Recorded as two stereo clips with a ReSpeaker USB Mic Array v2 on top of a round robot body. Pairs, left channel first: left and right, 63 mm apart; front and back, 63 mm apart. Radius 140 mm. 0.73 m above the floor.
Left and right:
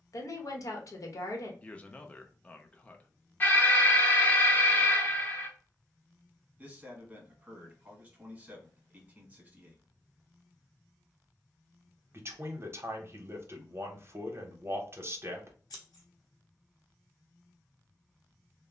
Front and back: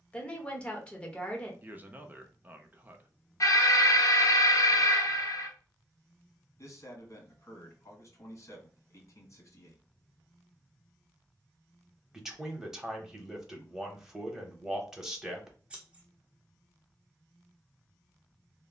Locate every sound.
0.1 s a woman speaking: 70° left, 1.0 m
1.6 s a man speaking: 145° left, 0.7 m
3.4 s an alarm: 30° left, 0.7 m
6.6 s a man speaking: 25° right, 1.2 m
12.1 s a man speaking: 100° right, 1.0 m
15.7 s scissors: 105° left, 0.7 m